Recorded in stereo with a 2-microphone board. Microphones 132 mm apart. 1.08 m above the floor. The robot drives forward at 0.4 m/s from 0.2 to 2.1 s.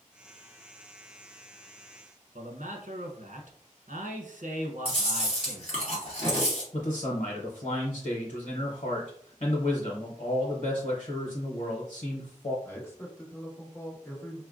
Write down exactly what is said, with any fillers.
For the matter of that, I say what I think. But the sunlight of the flying stage was in her heart, and the wisdom of all the best lecturers in the world seemed fall. I expected another phone call every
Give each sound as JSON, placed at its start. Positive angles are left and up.
{"t": 2.4, "sound": "a man speaking", "side_deg": -75, "distance_m": 0.8}
{"t": 4.8, "sound": "chewing", "side_deg": 45, "distance_m": 1.7}
{"t": 6.7, "sound": "a man speaking", "side_deg": 55, "distance_m": 0.7}
{"t": 12.7, "sound": "a man speaking", "side_deg": 15, "distance_m": 1.1}